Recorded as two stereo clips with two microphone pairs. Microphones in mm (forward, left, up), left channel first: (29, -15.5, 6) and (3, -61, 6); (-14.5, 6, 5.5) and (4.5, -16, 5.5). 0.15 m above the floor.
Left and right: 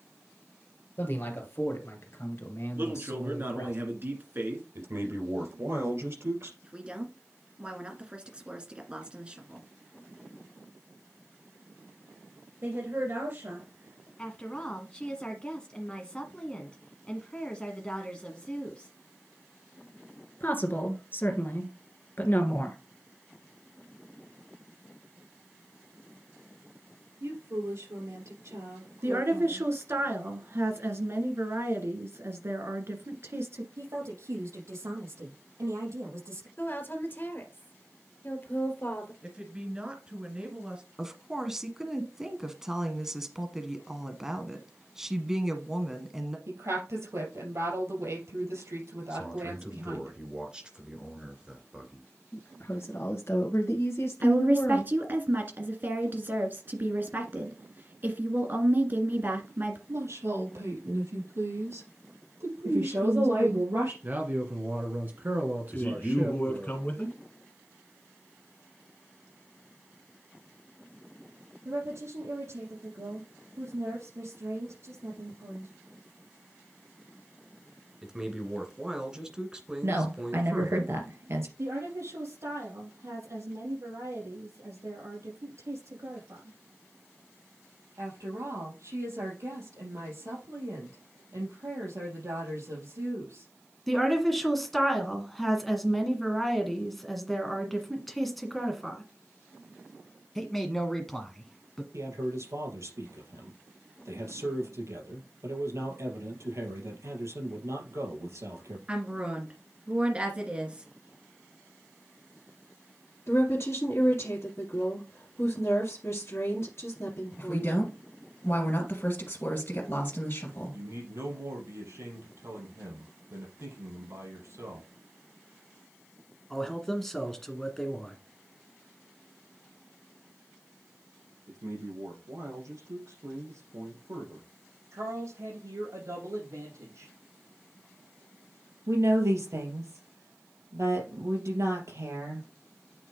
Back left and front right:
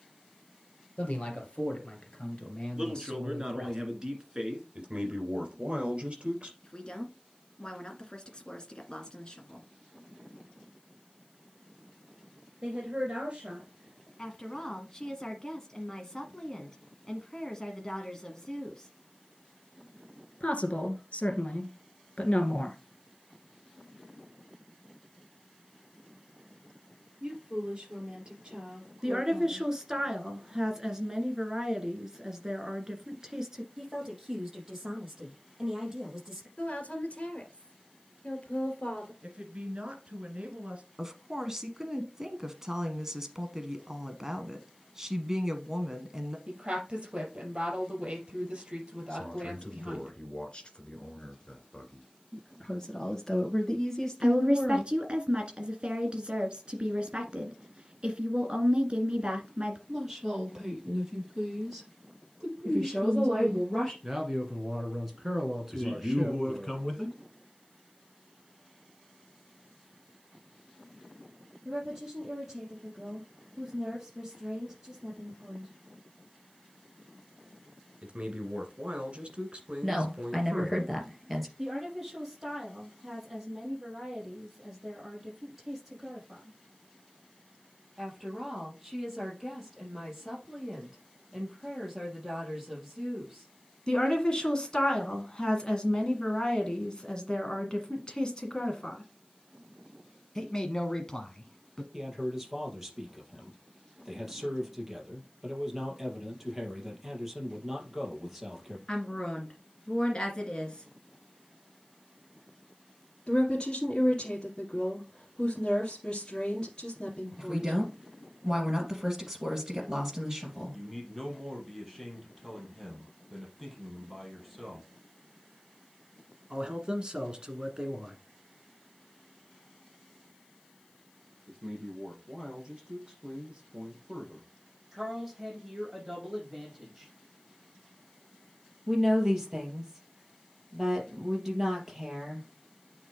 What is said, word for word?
Something like a fort it might become to a man. Little children not only have a deep faith, it may be worthwhile just to explore. If we don't, why, we're not the first explorers to get lost in the shuffle. They had heard our shot. After all, she is our guest and my suppliant, and prayers are the daughters of Zeus. Possible, certainly, but no more. You foolish romantic child. The artificial style has as many varieties as there are different tastes to... He felt accused of dishonesty, and the idea was to go out on the terrace. Your poor father. If it be not to enable us... Of course, he couldn't think of telling Missus Pontellier all about it, she being a woman and... He cracked his whip and rattled away through the streets without a glance behind him. He watched for the owner of that buggy. He proposed it all as though it were the easiest thing I will respect you as much as a fairy deserves to be respected, if you will only give me back my... Blush hole, Peyton, if you please. If he shows a light, we'll rush... Now the open water runs parallel to Is our ship. Is it you who have come with it? The repetition irritated the girl, whose nerves were strained to snapping point. It may be worthwhile just to explain no, this point. No, I never further. heard that. Yes. The artificial style has as many varieties as there are different tastes to gratify. After all, she is our guest and my suppliant, and prayers are the daughters of Zeus. The artificial style has as many varieties as there are different tastes to gratify. Kate made no reply. He had heard his father speak of him. They had served together, but it was now evident to Harry that Anderson would not go with South Carolina. I'm ruined. Ruined as it is. The repetition irritated the girl, whose nerves were strained to snapping point. If we don't, why, we're not the first explorers to get lost in the shuffle. You need no more be ashamed of telling him than of thinking them by yourself. I'll help themselves to what they want. It may be worthwhile just to explain this point further. Charles had here a double advantage. We know these things, but we do not care.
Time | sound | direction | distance
1.0 | a man speaking | 100° left | 3 m
2.8 | a man speaking | 105° right | 2.5 m
4.8 | a man speaking | 100° right | 3 m
6.6 | a woman speaking | straight behind | 2 m
12.6 | a woman speaking | 90° right | 2.5 m
14.2 | a woman speaking | 95° left | 1.0 m
20.4 | a woman speaking | 100° left | 1.9 m
27.2 | a woman speaking | 110° right | 3.5 m
29.0 | a woman speaking | 115° right | 1.6 m
33.8 | a woman speaking | 125° right | 4 m
36.6 | a woman speaking | 100° left | 3 m
39.2 | a woman speaking | 55° right | 2 m
41.0 | a woman speaking | 60° right | 1.0 m
46.5 | a woman speaking | 100° right | 3.5 m
49.1 | a man speaking | 175° left | 2.5 m
52.3 | a woman speaking | 60° left | 1.7 m
54.2 | a woman speaking | 85° right | 1.8 m
59.9 | a woman speaking | 120° right | 4.5 m
62.6 | a woman speaking | 130° right | 3 m
64.0 | a man speaking | 130° right | 1.9 m
65.7 | a man speaking | 65° left | 1.4 m
71.7 | a woman speaking | 120° right | 4.5 m
78.0 | a man speaking | 45° right | 1.9 m
79.8 | a woman speaking | 140° right | 2.5 m
81.6 | a woman speaking | 125° right | 4.5 m
88.0 | a woman speaking | 130° right | 4 m
93.9 | a woman speaking | 145° left | 1.8 m
100.3 | a man speaking | 135° left | 1.0 m
101.9 | a man speaking | 125° right | 3 m
108.9 | a woman speaking | straight behind | 1.9 m
113.3 | a woman speaking | 80° left | 2 m
117.4 | a woman speaking | 20° left | 2 m
120.7 | a man speaking | 140° right | 5 m
126.5 | a man speaking | 15° right | 1.6 m
131.5 | a man speaking | 105° right | 6 m
134.9 | a man speaking | 130° right | 6 m
138.9 | a woman speaking | 125° right | 3.5 m